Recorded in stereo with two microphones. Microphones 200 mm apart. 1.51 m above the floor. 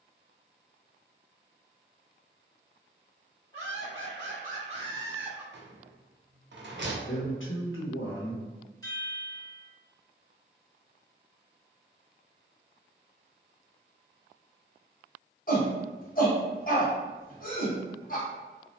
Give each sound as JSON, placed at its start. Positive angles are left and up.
{"t": 3.5, "sound": "laughter", "side_deg": -65, "distance_m": 0.7}
{"t": 5.5, "sound": "a rattle", "side_deg": -60, "distance_m": 0.6}
{"t": 7.0, "sound": "a man speaking", "side_deg": 80, "distance_m": 0.7}
{"t": 8.8, "sound": "a chime", "side_deg": 20, "distance_m": 1.3}
{"t": 15.5, "sound": "a shout", "side_deg": 45, "distance_m": 1.1}